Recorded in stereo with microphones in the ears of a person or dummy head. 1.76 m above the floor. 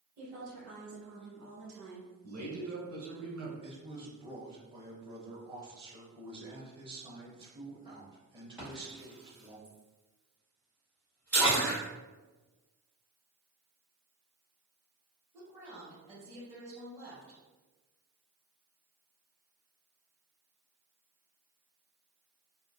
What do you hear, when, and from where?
0.2 s a woman speaking: 55° right (ahead or behind), 1.1 m; by 2.1 s 60° right (ahead or behind), 2.5 m
2.2 s a man speaking: 75° right (ahead or behind), 1.1 m
3.6 s a man speaking: 25° right (ahead or behind), 0.7 m
8.6 s a splash: 5° right (ahead or behind), 1.6 m
15.3 s a woman speaking: 20° right (ahead or behind), 1.1 m